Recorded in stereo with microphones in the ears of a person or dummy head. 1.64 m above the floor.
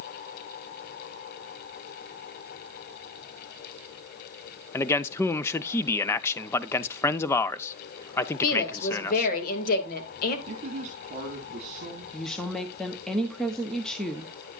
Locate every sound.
4.7 s a man speaking: 15° left (ahead or behind), 0.6 m
8.4 s a woman speaking: 50° left (ahead or behind), 2.5 m
10.5 s a man speaking: 35° right (ahead or behind), 2 m
12.1 s a woman speaking: 5° left (ahead or behind), 1.0 m